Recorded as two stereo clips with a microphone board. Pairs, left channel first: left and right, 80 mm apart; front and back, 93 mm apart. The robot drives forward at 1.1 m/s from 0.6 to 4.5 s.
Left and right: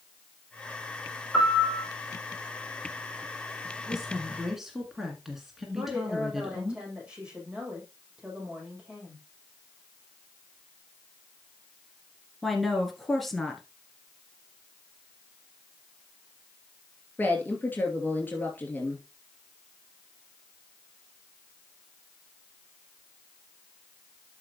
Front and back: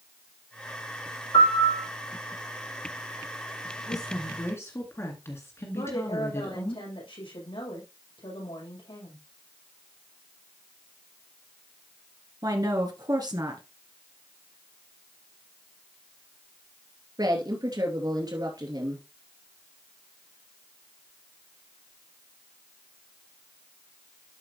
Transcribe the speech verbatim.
This ungraceful practice can be tolerated only. Nor did Aragorn intend that she should know it till the morning came. Why, no, of course not. Red, imperturbable, interrupted him.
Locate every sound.
1.3 s a piano: straight ahead, 5 m
3.9 s a woman speaking: 5° right, 2 m
5.8 s a woman speaking: 10° right, 6 m
12.4 s a woman speaking: 175° left, 1.5 m
17.2 s a woman speaking: 150° left, 2 m